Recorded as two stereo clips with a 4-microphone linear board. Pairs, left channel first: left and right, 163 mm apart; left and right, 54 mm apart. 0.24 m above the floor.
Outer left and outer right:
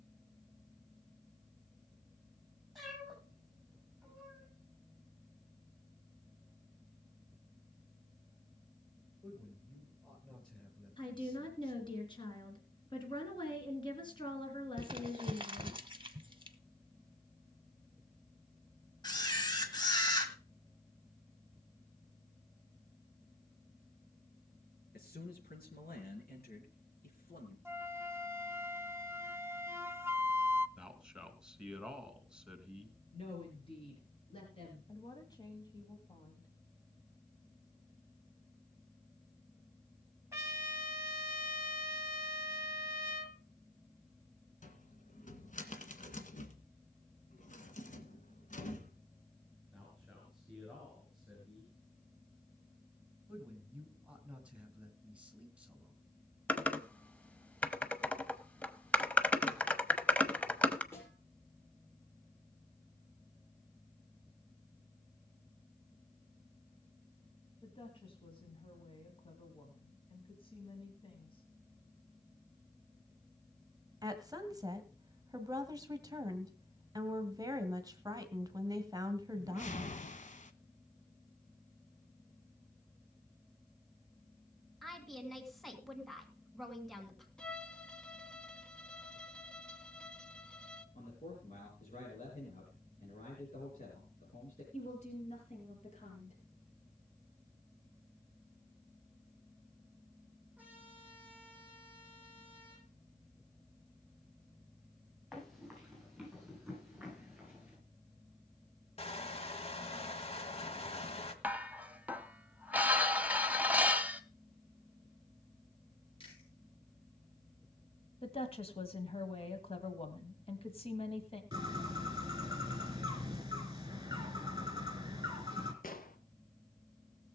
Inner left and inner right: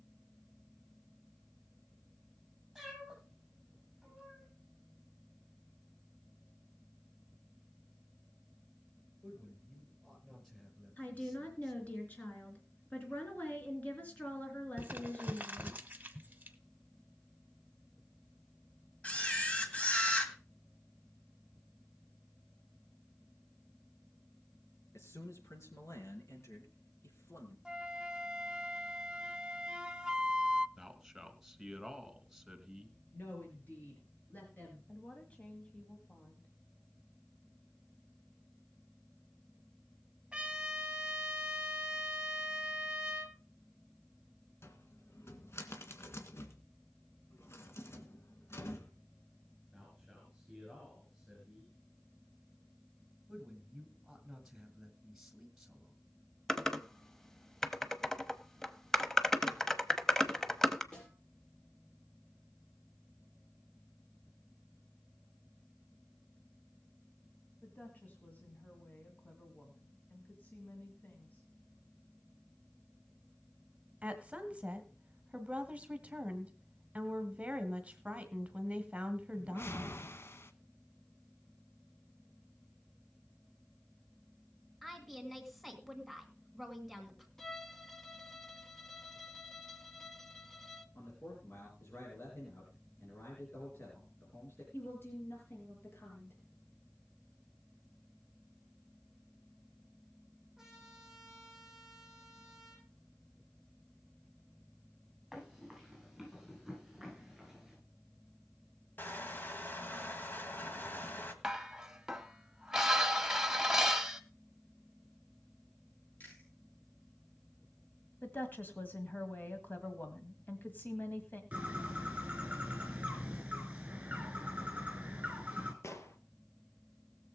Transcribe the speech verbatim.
I do not know, dear child, but run away and give Estrella her lesson as usual. As soon as Prince Milan entered, he flung. Thou shalt see it all, said he. No, indeed. Let them. And what a change he will find. Thou shalt see it all, said he. Goodwin, you ought not to have let me sleep so long. The Duchess was in her way a clever woman, and could see many things. At sunset, her brothers returned, and were very much frightened when they found her dying. I'd be a nice sight, wouldn't I, rowing down the... On the fourth lap, his rider let him out and arrived at the hotel. The homestead... He will do nothing of the kind. The Duchess was in her way a clever woman, and could see many things.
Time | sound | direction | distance
2.8 | a cat meowing | centre (ahead or behind) | 6 m
9.2 | a man speaking | 5° left (ahead or behind) | 5.5 m
11.0 | a woman speaking | 30° left (ahead or behind) | 3 m
14.8 | crumpling | 30° right (ahead or behind) | 1.0 m
19.0 | a camera shutter | 25° left (ahead or behind) | 1.7 m
24.9 | a man speaking | 70° left (ahead or behind) | 4.5 m
27.6 | a flute | 15° right (ahead or behind) | 0.6 m
30.8 | a man speaking | 5° right (ahead or behind) | 2 m
33.1 | a woman speaking | 35° left (ahead or behind) | 4.5 m
34.9 | a woman speaking | 25° left (ahead or behind) | 1.8 m
40.3 | a trumpet | 20° right (ahead or behind) | 1.6 m
44.6 | a cupboard door | 55° left (ahead or behind) | 1.7 m
49.7 | a man speaking | 5° right (ahead or behind) | 4.5 m
53.3 | a man speaking | 5° right (ahead or behind) | 3 m
56.5 | typing on a keyboard | 10° left (ahead or behind) | 0.8 m
60.9 | a snare drum | 15° left (ahead or behind) | 6 m
67.6 | a woman speaking | 35° left (ahead or behind) | 2 m
74.0 | a woman speaking | 25° right (ahead or behind) | 1.5 m
79.4 | a whoosh | 50° left (ahead or behind) | 0.8 m
84.8 | a woman speaking | centre (ahead or behind) | 2.5 m
87.4 | a violin | 5° left (ahead or behind) | 0.8 m
91.0 | a man speaking | 50° left (ahead or behind) | 4.5 m
94.7 | a woman speaking | 45° left (ahead or behind) | 4.5 m
100.6 | a trumpet | 10° right (ahead or behind) | 9.5 m
105.3 | running footsteps | centre (ahead or behind) | 9.5 m
109.0 | crushing | 40° left (ahead or behind) | 1.4 m
111.4 | dishes clattering | 10° right (ahead or behind) | 1.0 m
116.2 | chewing | 35° left (ahead or behind) | 8.5 m
118.2 | a woman speaking | 35° left (ahead or behind) | 1.9 m
121.5 | a bird | 25° right (ahead or behind) | 2 m
125.8 | an explosion | 60° left (ahead or behind) | 1.1 m